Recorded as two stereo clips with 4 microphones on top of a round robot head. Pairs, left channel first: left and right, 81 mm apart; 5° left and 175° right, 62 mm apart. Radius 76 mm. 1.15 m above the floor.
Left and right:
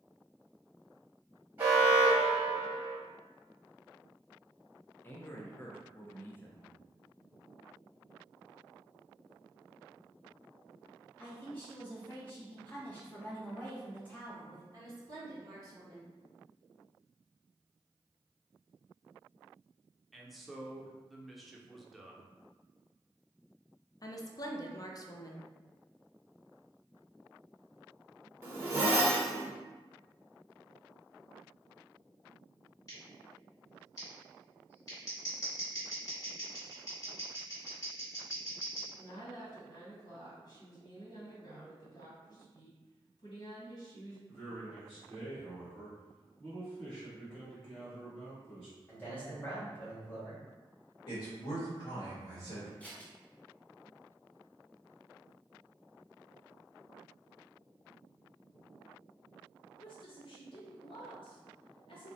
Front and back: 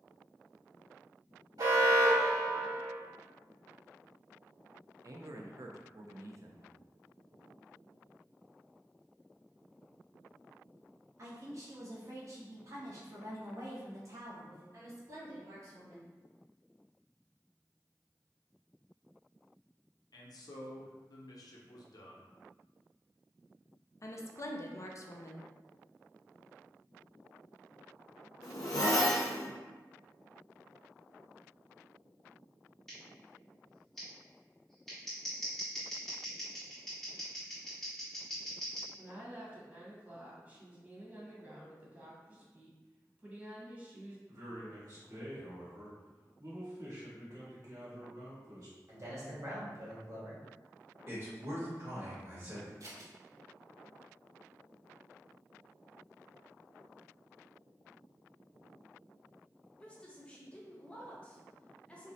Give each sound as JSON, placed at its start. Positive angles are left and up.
{"t": 1.6, "sound": "an alarm", "azimuth_deg": -155, "distance_m": 1.2}
{"t": 5.0, "sound": "a man speaking", "azimuth_deg": 155, "distance_m": 0.5}
{"t": 11.2, "sound": "a man speaking", "azimuth_deg": 160, "distance_m": 0.8}
{"t": 14.7, "sound": "a woman speaking", "azimuth_deg": -140, "distance_m": 1.2}
{"t": 20.1, "sound": "a man speaking", "azimuth_deg": 0, "distance_m": 0.6}
{"t": 24.0, "sound": "a woman speaking", "azimuth_deg": 45, "distance_m": 0.5}
{"t": 28.4, "sound": "a zipper", "azimuth_deg": -25, "distance_m": 0.8}
{"t": 32.9, "sound": "scissors", "azimuth_deg": 85, "distance_m": 0.7}
{"t": 39.0, "sound": "a woman speaking", "azimuth_deg": 120, "distance_m": 1.1}
{"t": 44.3, "sound": "a man speaking", "azimuth_deg": 170, "distance_m": 1.4}
{"t": 48.9, "sound": "a man speaking", "azimuth_deg": 160, "distance_m": 1.4}
{"t": 51.1, "sound": "a man speaking", "azimuth_deg": 145, "distance_m": 1.1}
{"t": 52.8, "sound": "scissors", "azimuth_deg": 160, "distance_m": 0.9}
{"t": 59.8, "sound": "a woman speaking", "azimuth_deg": 80, "distance_m": 0.9}